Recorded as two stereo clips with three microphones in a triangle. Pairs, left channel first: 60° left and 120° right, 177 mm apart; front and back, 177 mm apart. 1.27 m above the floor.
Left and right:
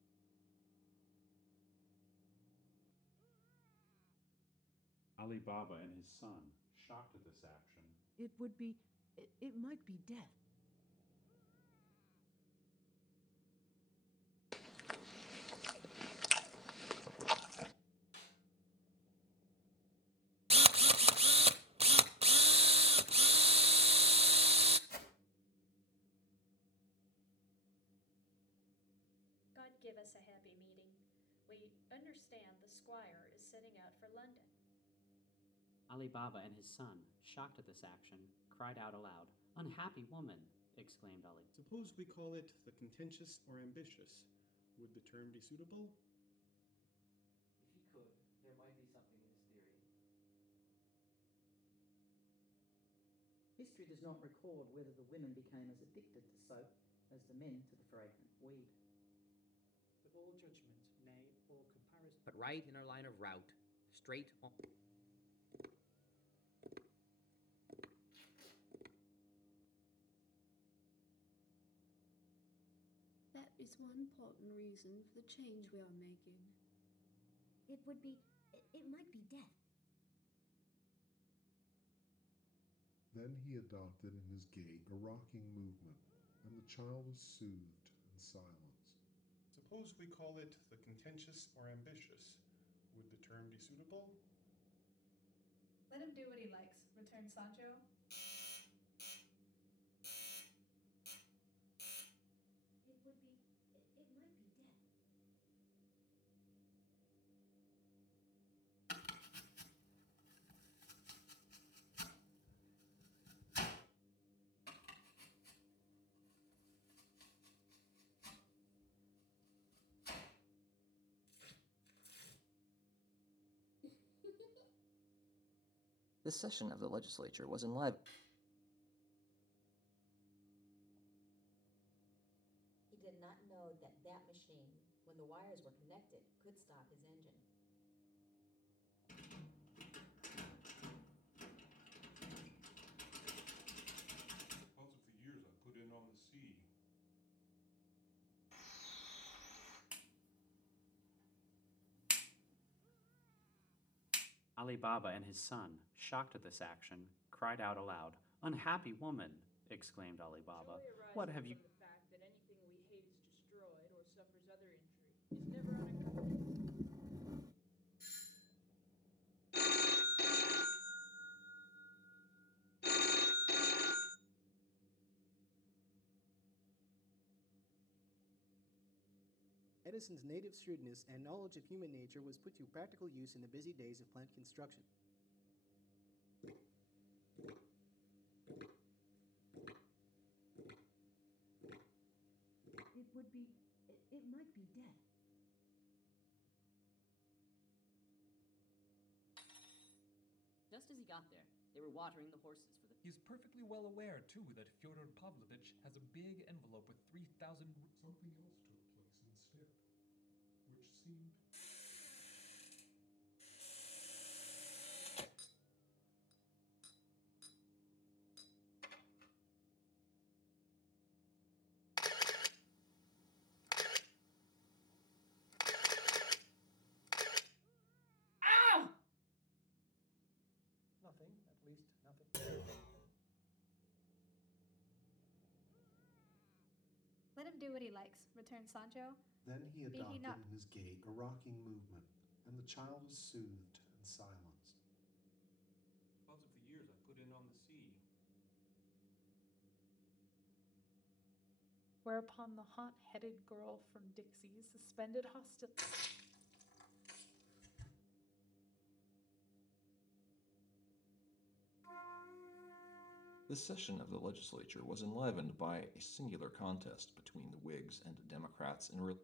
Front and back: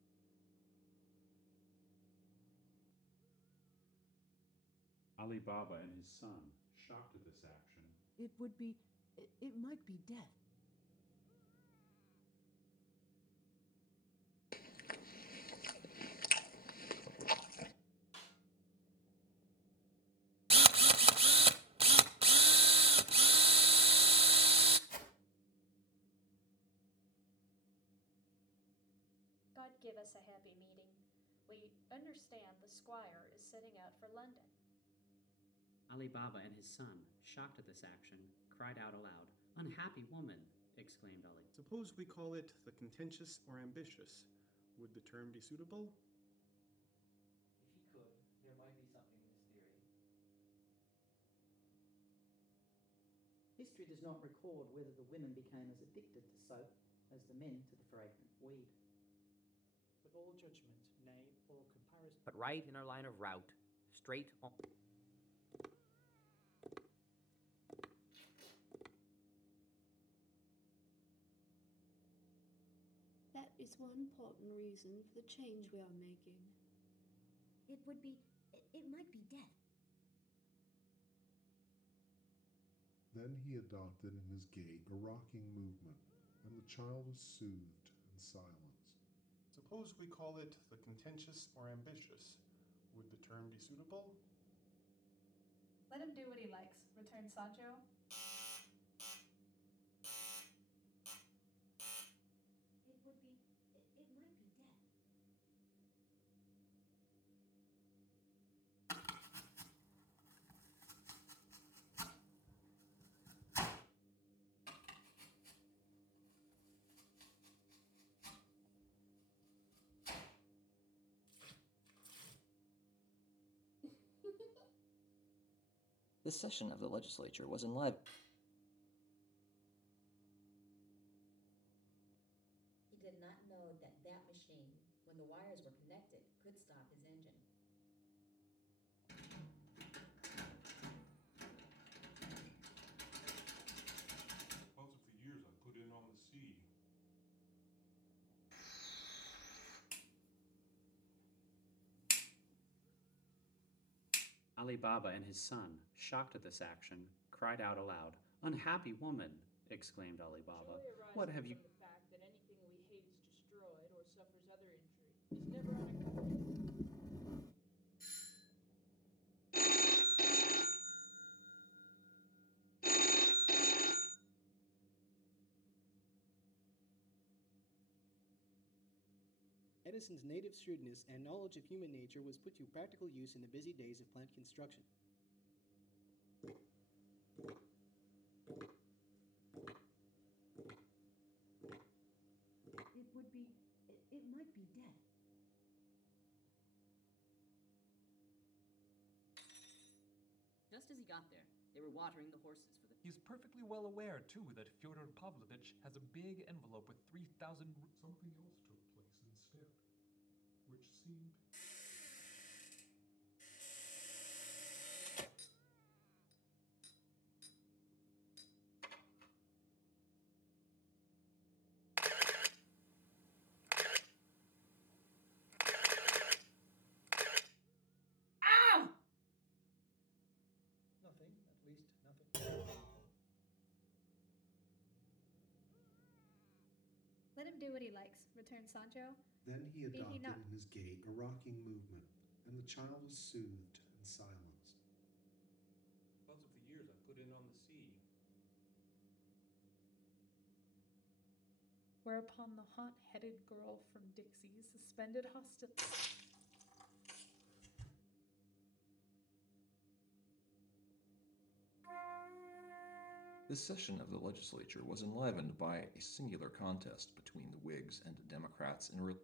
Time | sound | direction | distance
5.2 | a man speaking | 40° left | 0.7 m
8.2 | a woman speaking | 40° right | 0.6 m
14.5 | chewing | 30° right | 0.5 m
18.1 | a snare drum | 50° left | 7.5 m
20.5 | a drill | 150° right | 0.7 m
24.9 | a whoosh | 30° left | 3.5 m
29.6 | a woman speaking | 70° left | 2.5 m
35.9 | a man speaking | 5° right | 1.0 m
41.5 | a man speaking | 90° left | 1.8 m
47.6 | a man speaking | 25° left | 8.5 m
53.6 | a man speaking | 35° left | 2.5 m
60.0 | a man speaking | 55° left | 2.5 m
62.3 | a man speaking | 80° left | 0.8 m
64.6 | tapping | 90° right | 0.7 m
68.1 | tape being pulled | 30° left | 8.5 m
73.3 | a woman speaking | 50° left | 1.4 m
77.7 | a woman speaking | 30° left | 1.7 m
83.1 | a man speaking | 35° left | 1.2 m
89.5 | a man speaking | 65° left | 3 m
95.9 | a woman speaking | 60° left | 8 m
98.1 | a doorbell | 80° left | 6.5 m
102.8 | a woman speaking | 35° left | 8 m
108.9 | chopping | 75° left | 3 m
114.7 | chopping | 35° left | 6.5 m
121.3 | tearing paper | 65° left | 3 m
123.8 | a giggle | 80° left | 9 m
126.2 | a man speaking | 50° right | 0.7 m
128.1 | cutlery clinking | 50° left | 10 m
132.9 | a woman speaking | 5° right | 5.5 m
139.1 | a rattle | 15° left | 2.5 m
144.8 | a man speaking | 40° left | 9 m
148.5 | a bird | 10° left | 3.5 m
149.9 | a clap | 35° right | 1.9 m
154.6 | a man speaking | 20° right | 1.3 m
160.5 | a woman speaking | 55° left | 3.5 m
165.3 | a sliding door | 60° right | 0.8 m
168.0 | a doorbell | 35° left | 6 m
169.5 | a phone ringing | 35° left | 0.5 m
179.8 | a man speaking | 45° right | 0.9 m
186.4 | tapping | 70° left | 8.5 m
192.9 | a woman speaking | 40° left | 1.6 m
199.4 | cutlery clinking | straight ahead | 3 m
200.7 | a man speaking | 5° right | 1.6 m
203.0 | a man speaking | 85° left | 1.3 m
208.0 | a man speaking | 70° left | 7 m
211.5 | a squeak | 20° left | 0.9 m
215.4 | a clink | 30° right | 2.5 m
218.8 | dishes clattering | 30° left | 1.7 m
222.0 | a camera shutter | 110° left | 0.6 m
228.4 | a shout | 155° right | 0.6 m
231.0 | a man speaking | 15° right | 3 m
232.3 | a clunk | 40° left | 2.5 m
237.4 | a woman speaking | 30° right | 2 m
239.4 | a man speaking | straight ahead | 4 m
246.3 | a man speaking | 25° left | 4 m
252.1 | a woman speaking | 25° right | 1.5 m
255.8 | a splash | 50° left | 2.5 m
261.8 | a flute | 115° left | 0.7 m
263.5 | a man speaking | 10° left | 1.1 m